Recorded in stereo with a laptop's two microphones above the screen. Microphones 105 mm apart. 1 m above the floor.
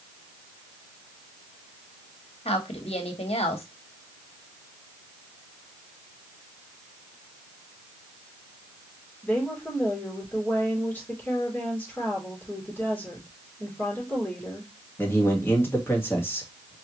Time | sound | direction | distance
2.5 | a woman speaking | 70° left (ahead or behind) | 1.1 m
9.2 | a woman speaking | 20° left (ahead or behind) | 3 m
15.0 | a man speaking | 20° left (ahead or behind) | 1.8 m